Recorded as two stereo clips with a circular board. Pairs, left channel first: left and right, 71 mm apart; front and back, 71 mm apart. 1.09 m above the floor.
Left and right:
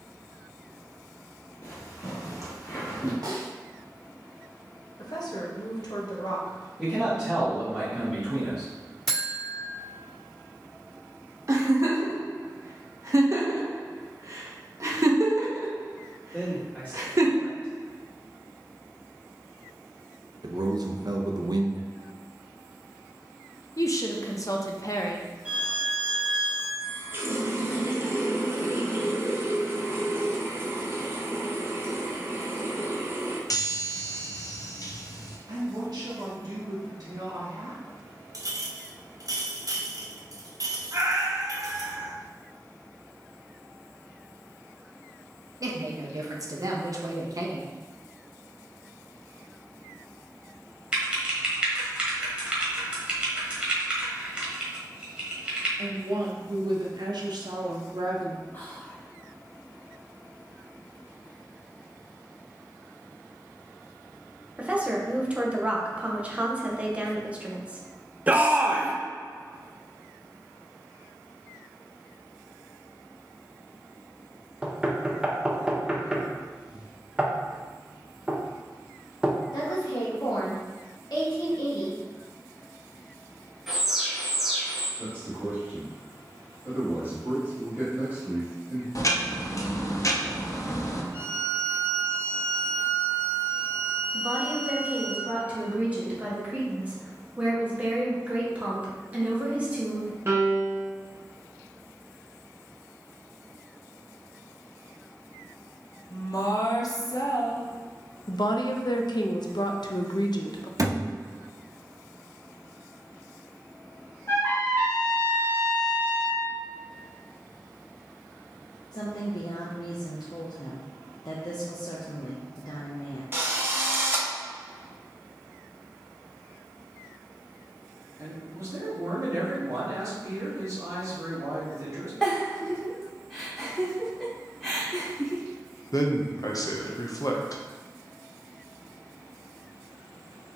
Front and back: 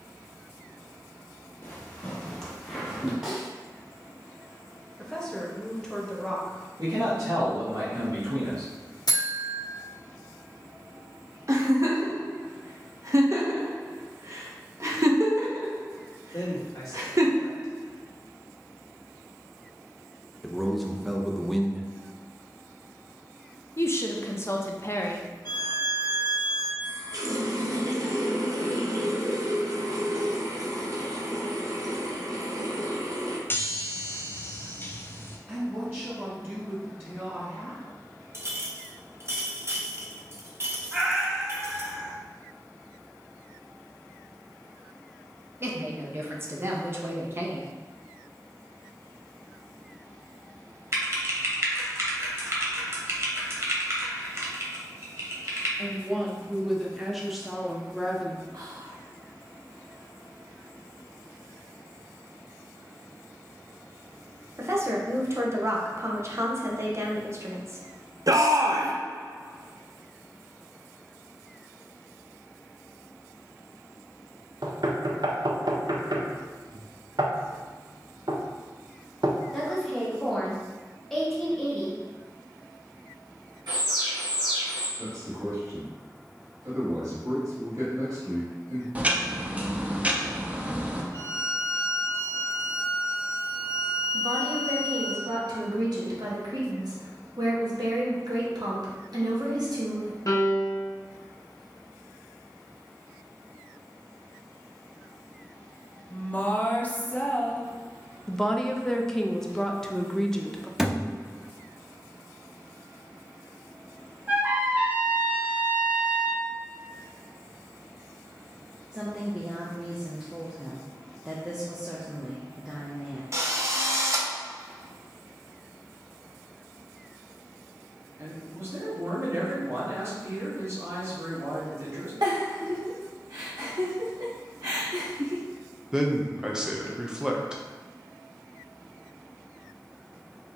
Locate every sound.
1.6 s footsteps: 55° left, 1.8 m; by 3.1 s 105° left, 1.9 m
3.2 s a snare drum: 100° right, 1.4 m
5.0 s a woman speaking: 80° left, 1.0 m
6.8 s a man speaking: 175° right, 1.9 m
9.1 s a buzzer: straight ahead, 1.7 m
11.5 s a giggle: 135° right, 0.8 m
16.3 s a man speaking: 20° left, 1.5 m
20.4 s a man speaking: 90° right, 0.6 m
23.8 s a woman speaking: 50° left, 0.6 m
25.4 s a violin: 15° right, 0.8 m
26.8 s a running tap: 145° right, 0.7 m
33.5 s a chime: 60° left, 0.5 m
35.5 s a woman speaking: 120° right, 1.2 m
38.3 s a clink: 125° right, 0.7 m
40.9 s a cat meowing: 100° right, 0.9 m
45.6 s a woman speaking: 125° right, 0.8 m
50.9 s typing on a keyboard: 160° right, 1.1 m
55.8 s a woman speaking: 90° right, 0.8 m
58.5 s whispering: 150° left, 1.4 m
64.6 s a woman speaking: 155° right, 0.7 m
68.3 s a shout: 155° right, 0.6 m
74.6 s knocking: 170° right, 0.6 m
79.5 s a woman speaking: 85° left, 1.5 m
83.7 s an alarm: straight behind, 1.6 m
85.0 s a man speaking: 150° right, 2.0 m
89.0 s ticking: 115° left, 0.6 m
91.1 s a violin: 45° left, 0.9 m
94.1 s a woman speaking: 160° right, 1.3 m
100.3 s a piano: 35° right, 0.9 m
106.1 s a woman speaking: 65° left, 0.8 m
108.3 s a woman speaking: 85° left, 0.5 m
110.8 s a thud: 100° right, 0.7 m
114.3 s a trumpet: 125° left, 1.1 m
118.9 s a woman speaking: 100° left, 0.6 m
123.3 s a drill: 145° right, 0.7 m
128.2 s a man speaking: 130° right, 1.4 m
132.2 s a giggle: 175° left, 1.5 m
135.9 s a man speaking: 100° left, 0.7 m